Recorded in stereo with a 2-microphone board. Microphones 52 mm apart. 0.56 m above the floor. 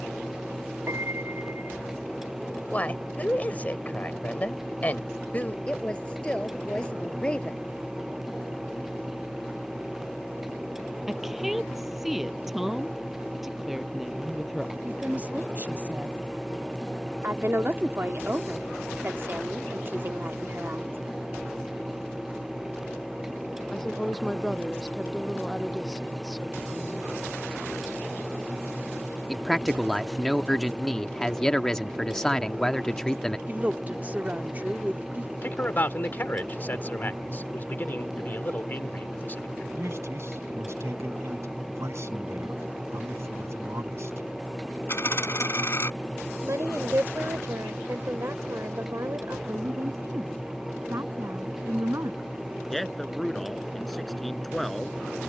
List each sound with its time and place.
0.9 s a piano: 60° right (ahead or behind)
2.7 s a woman speaking: 30° left (ahead or behind)
5.7 s a woman speaking: 20° left (ahead or behind)
11.1 s a woman speaking: 5° right (ahead or behind)
14.8 s a woman speaking: 30° right (ahead or behind)
17.2 s a woman speaking: 45° right (ahead or behind)
23.7 s a woman speaking: 10° left (ahead or behind)
29.3 s a man speaking: 10° left (ahead or behind)
33.5 s a woman speaking: 30° right (ahead or behind)
35.4 s a man speaking: 35° left (ahead or behind)
39.7 s a man speaking: 60° right (ahead or behind)
44.9 s a dropped coin: 55° left (ahead or behind)
46.4 s a woman speaking: 70° right (ahead or behind)
49.5 s a woman speaking: 60° right (ahead or behind)
52.7 s a man speaking: 5° left (ahead or behind)